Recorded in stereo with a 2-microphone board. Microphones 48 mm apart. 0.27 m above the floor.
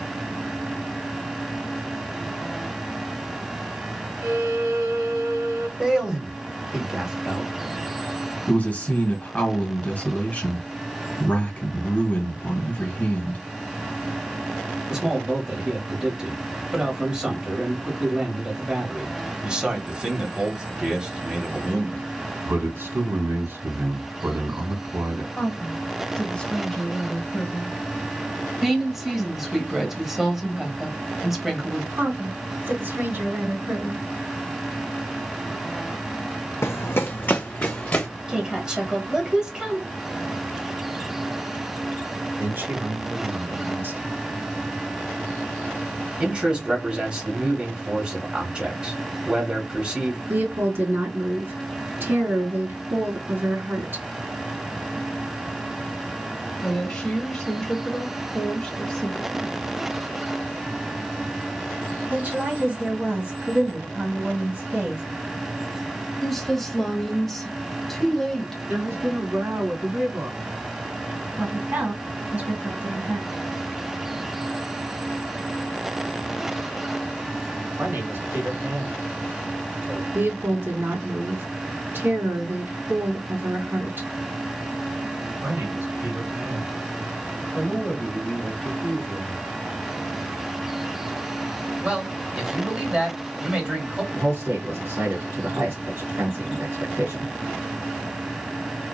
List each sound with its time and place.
4.2 s a violin: 85° right, 0.6 m
5.8 s a man speaking: 15° right (ahead or behind), 1.6 m
8.5 s a man speaking: 40° left (ahead or behind), 1.6 m
14.9 s a man speaking: 20° right (ahead or behind), 1.3 m
19.4 s a man speaking: 20° right (ahead or behind), 1.0 m
22.4 s a man speaking: 65° right (ahead or behind), 2.5 m
25.3 s a woman speaking: 25° left (ahead or behind), 1.1 m
28.6 s a woman speaking: 5° right (ahead or behind), 1.0 m
31.9 s a woman speaking: 50° right (ahead or behind), 2.0 m
36.6 s running footsteps: 65° left (ahead or behind), 0.5 m; by 38.1 s 30° left (ahead or behind), 1.0 m
38.3 s a woman speaking: 15° right (ahead or behind), 1.6 m
42.4 s a man speaking: 55° right (ahead or behind), 2.5 m
46.2 s a man speaking: 25° right (ahead or behind), 1.0 m
50.3 s a woman speaking: 55° right (ahead or behind), 2.5 m
56.6 s a woman speaking: 20° left (ahead or behind), 1.1 m
62.1 s a woman speaking: 35° right (ahead or behind), 1.7 m
66.2 s a woman speaking: 5° left (ahead or behind), 1.0 m
68.7 s a woman speaking: 55° right (ahead or behind), 1.9 m
71.4 s a woman speaking: 35° right (ahead or behind), 1.9 m
77.8 s a man speaking: 55° right (ahead or behind), 2.5 m
80.1 s a woman speaking: 55° right (ahead or behind), 2.5 m
85.4 s a man speaking: 60° right (ahead or behind), 2.5 m
87.5 s a man speaking: 20° left (ahead or behind), 1.2 m
91.8 s a man speaking: 25° right (ahead or behind), 1.7 m
94.1 s a man speaking: 50° right (ahead or behind), 1.9 m